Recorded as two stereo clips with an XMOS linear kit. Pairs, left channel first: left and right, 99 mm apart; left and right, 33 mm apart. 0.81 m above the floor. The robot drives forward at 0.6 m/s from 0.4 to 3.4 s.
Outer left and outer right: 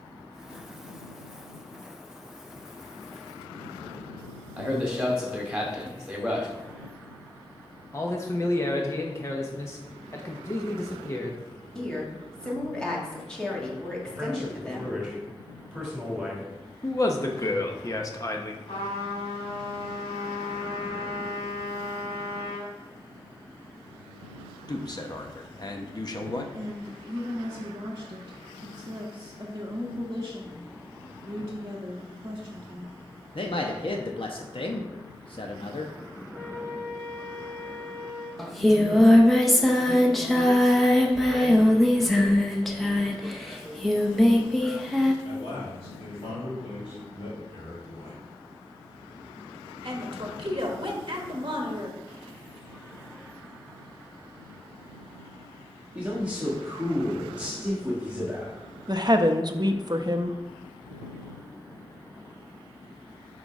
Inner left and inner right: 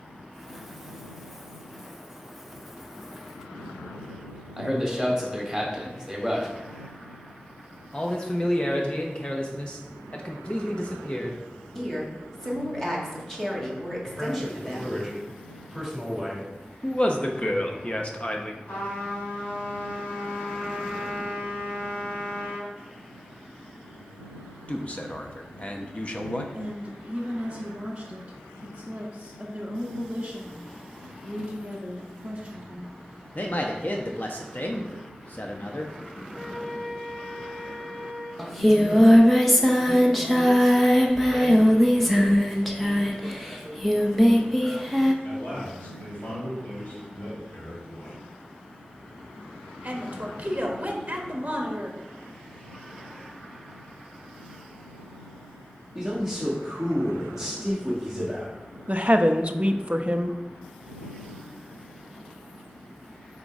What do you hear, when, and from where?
4.6 s a man speaking: 5° right (ahead or behind), 2.0 m
7.9 s a man speaking: 30° left (ahead or behind), 0.8 m
11.8 s a woman speaking: 10° left (ahead or behind), 1.7 m
14.1 s a man speaking: centre (ahead or behind), 2.5 m
16.8 s a man speaking: 35° left (ahead or behind), 0.9 m
18.7 s a trumpet: 85° left, 3.5 m
24.7 s a man speaking: 45° left (ahead or behind), 0.8 m
26.5 s a woman speaking: 30° right (ahead or behind), 0.8 m
33.4 s a man speaking: 60° left (ahead or behind), 0.7 m
36.3 s a flute: 25° left (ahead or behind), 2.5 m
38.4 s singing: centre (ahead or behind), 0.7 m
45.2 s a man speaking: 70° left (ahead or behind), 3.5 m
49.8 s a woman speaking: 50° right (ahead or behind), 1.1 m
56.0 s a man speaking: 15° right (ahead or behind), 1.6 m
58.9 s a woman speaking: 40° right (ahead or behind), 0.6 m